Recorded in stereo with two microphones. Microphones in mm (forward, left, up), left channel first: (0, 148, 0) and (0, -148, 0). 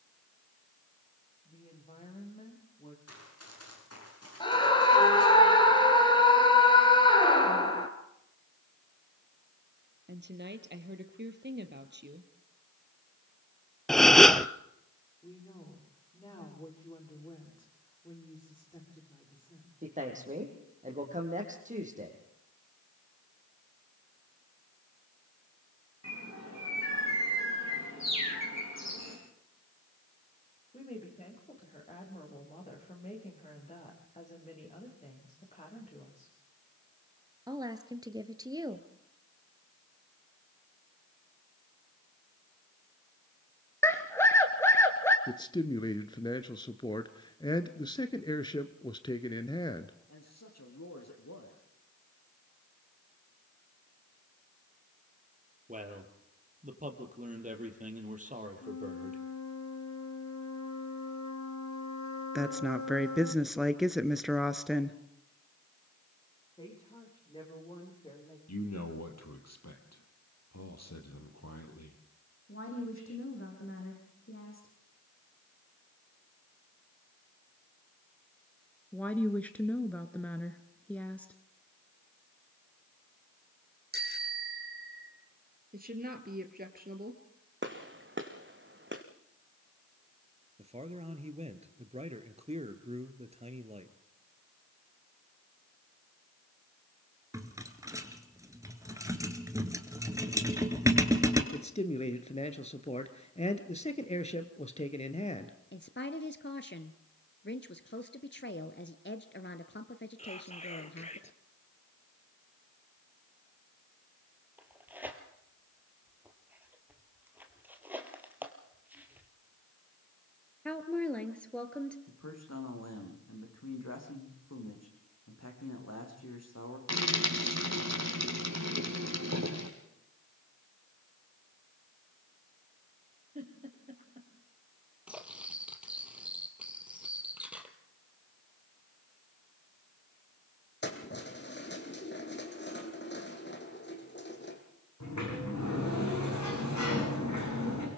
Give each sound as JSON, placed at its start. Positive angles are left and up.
{"t": 1.4, "sound": "a woman speaking", "side_deg": 25, "distance_m": 5.5}
{"t": 3.1, "sound": "running footsteps", "side_deg": 55, "distance_m": 10.0}
{"t": 4.4, "sound": "a scream", "side_deg": 15, "distance_m": 1.9}
{"t": 10.1, "sound": "a woman speaking", "side_deg": -35, "distance_m": 2.0}
{"t": 13.9, "sound": "a gasp", "side_deg": 0, "distance_m": 0.7}
{"t": 15.2, "sound": "a woman speaking", "side_deg": 15, "distance_m": 10.0}
{"t": 19.8, "sound": "a man speaking", "side_deg": -25, "distance_m": 4.5}
{"t": 26.0, "sound": "a bird", "side_deg": 60, "distance_m": 8.0}
{"t": 30.7, "sound": "a woman speaking", "side_deg": 25, "distance_m": 7.5}
{"t": 37.5, "sound": "a woman speaking", "side_deg": -15, "distance_m": 1.4}
{"t": 43.8, "sound": "a scream", "side_deg": 10, "distance_m": 1.3}
{"t": 45.3, "sound": "a man speaking", "side_deg": 15, "distance_m": 1.1}
{"t": 50.1, "sound": "a man speaking", "side_deg": 60, "distance_m": 3.5}
{"t": 55.7, "sound": "a man speaking", "side_deg": -25, "distance_m": 3.5}
{"t": 58.6, "sound": "a flute", "side_deg": 75, "distance_m": 1.2}
{"t": 62.4, "sound": "a woman speaking", "side_deg": 0, "distance_m": 1.1}
{"t": 66.6, "sound": "a woman speaking", "side_deg": 15, "distance_m": 6.5}
{"t": 68.5, "sound": "a man speaking", "side_deg": 60, "distance_m": 3.0}
{"t": 72.5, "sound": "a woman speaking", "side_deg": 45, "distance_m": 5.5}
{"t": 78.9, "sound": "a woman speaking", "side_deg": 5, "distance_m": 1.1}
{"t": 83.9, "sound": "a bicycle bell", "side_deg": -35, "distance_m": 3.5}
{"t": 85.7, "sound": "a woman speaking", "side_deg": -30, "distance_m": 2.0}
{"t": 87.6, "sound": "a gunshot", "side_deg": -40, "distance_m": 2.0}
{"t": 90.6, "sound": "a man speaking", "side_deg": -20, "distance_m": 1.7}
{"t": 97.3, "sound": "a rattle", "side_deg": -10, "distance_m": 1.7}
{"t": 101.5, "sound": "a man speaking", "side_deg": 20, "distance_m": 1.6}
{"t": 105.7, "sound": "a woman speaking", "side_deg": 40, "distance_m": 1.4}
{"t": 110.2, "sound": "whispering", "side_deg": 25, "distance_m": 1.4}
{"t": 114.6, "sound": "tearing paper", "side_deg": -5, "distance_m": 1.9}
{"t": 120.7, "sound": "a woman speaking", "side_deg": 5, "distance_m": 2.0}
{"t": 122.1, "sound": "a man speaking", "side_deg": 60, "distance_m": 5.0}
{"t": 126.9, "sound": "frying", "side_deg": -60, "distance_m": 4.0}
{"t": 133.3, "sound": "a giggle", "side_deg": -25, "distance_m": 4.5}
{"t": 135.1, "sound": "cutlery clinking", "side_deg": -5, "distance_m": 1.7}
{"t": 140.8, "sound": "keys jangling", "side_deg": 35, "distance_m": 3.0}
{"t": 145.0, "sound": "a sliding door", "side_deg": 70, "distance_m": 7.0}